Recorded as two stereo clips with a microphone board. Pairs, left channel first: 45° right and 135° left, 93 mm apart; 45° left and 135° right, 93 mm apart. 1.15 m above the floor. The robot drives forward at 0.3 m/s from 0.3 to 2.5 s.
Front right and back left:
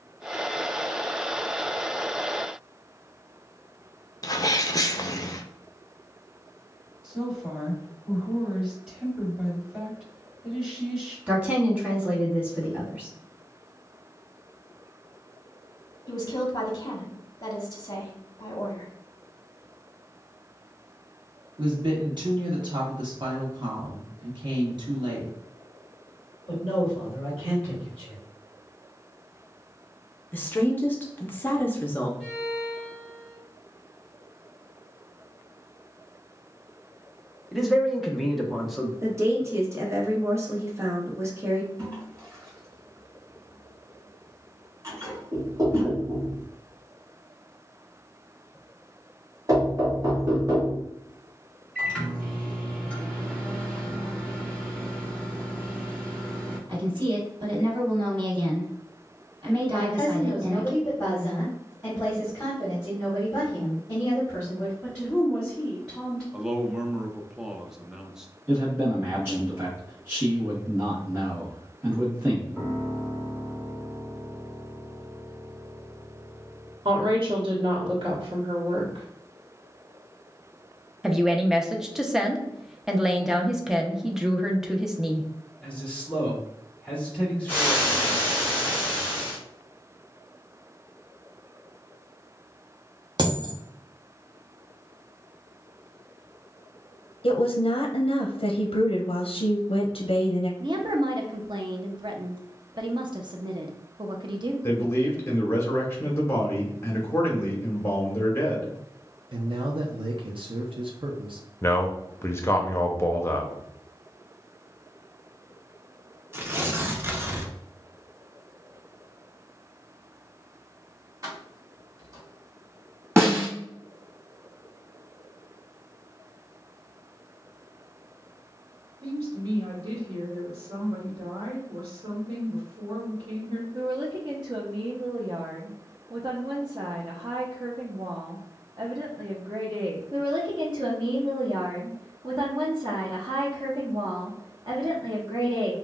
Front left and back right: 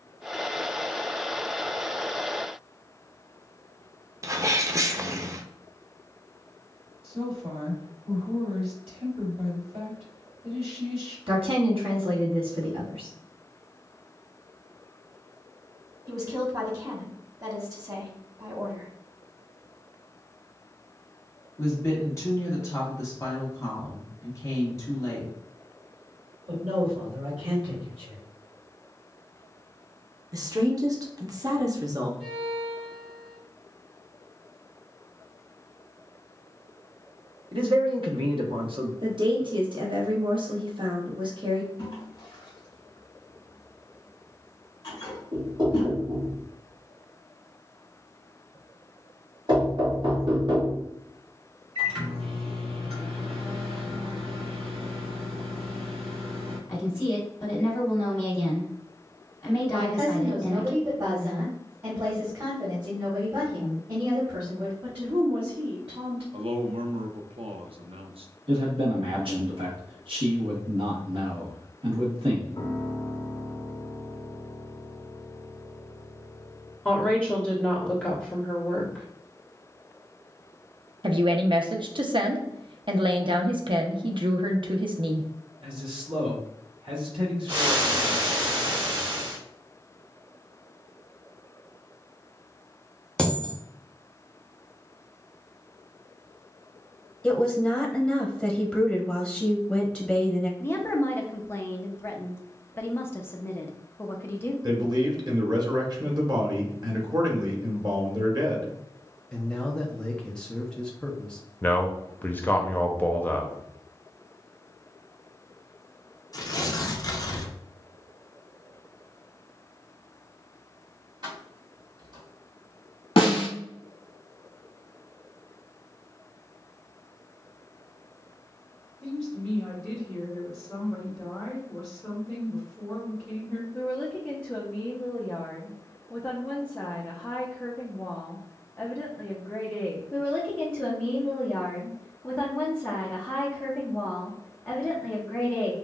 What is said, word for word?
So far, her horror is tempered by the fact that is she is... D'Artagnan translated this for the others. He was killed by the cannon, that is to say, by order. He was bitten too near the top of the spinal column and came too late. But no, Father, I can't take your chip. The strangest and saddest result It is very inconvenient upon so... The daintiest of every morsel he found was carried... I can see it, but it never will know me again. I may die beside it, and nobody but Bazin, and places confidence in nobody but him. Any other person would... But to whom was he, Tom? A low murmur of applause announced. It had been imagined that she would not know, and would think. Aunt Rachel did not look up from her work. Have you any message to send? And laying down his pen, he drew her to his knee. As a slow, hesitating stroke... It was not enough that he brooded while she went to bathe in it. The Emperor might have complained and threatened, but he must have submitted. For what could he do? They believed in the resurrection of the body, and accordingly embalmed their dead. And now that lake had served his purpose. No, but he's got me all balled up. Seems to me I did hear there was somebody died or something before we came here. We were looking into a mean little yard, with on one side a high curving wall, evidently of great age. We were looking into a mean little yard, with on one side a high curving wall, evidently of great age.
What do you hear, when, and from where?
4.2 s a sneeze: 85° right, 0.6 m
7.0 s a woman speaking: 135° right, 2 m
11.3 s a woman speaking: 150° right, 1.8 m
16.1 s a woman speaking: 85° right, 1.3 m
21.6 s a woman speaking: 100° left, 1.4 m
26.5 s a man speaking: 115° right, 2 m
30.3 s a woman speaking: 105° right, 0.7 m
32.2 s a violin: 125° right, 1.5 m
37.5 s a man speaking: 135° right, 0.9 m
39.0 s a woman speaking: 165° right, 1.0 m
41.8 s a toilet flushing: 85° left, 1.8 m
45.3 s knocking: 170° right, 1.0 m
51.8 s a microwave: 125° right, 2.0 m
56.7 s a woman speaking: 105° left, 1.8 m
59.7 s a woman speaking: 100° right, 1.4 m
64.8 s a woman speaking: 140° right, 1.5 m
66.3 s a man speaking: 140° right, 0.7 m
68.5 s a man speaking: 155° right, 0.9 m
72.6 s a piano: 75° left, 0.9 m
76.8 s a woman speaking: 120° left, 1.3 m
81.0 s a woman speaking: 140° right, 0.7 m
85.6 s a man speaking: 125° right, 2 m
87.5 s frying: 110° right, 1.8 m
93.2 s a dropped coin: 120° left, 0.7 m
97.2 s a woman speaking: 40° right, 0.5 m
100.6 s a woman speaking: 105° left, 0.7 m
104.6 s a man speaking: 100° right, 1.2 m
109.3 s a man speaking: 125° left, 0.6 m
111.6 s a man speaking: 10° right, 0.6 m
116.3 s tearing paper: 80° left, 0.6 m
121.2 s keys jangling: 170° right, 1.3 m
123.2 s a snare drum: 70° left, 1.7 m
129.0 s a woman speaking: 125° left, 1.6 m
133.7 s a woman speaking: 115° left, 0.7 m
140.1 s a woman speaking: 115° left, 1.0 m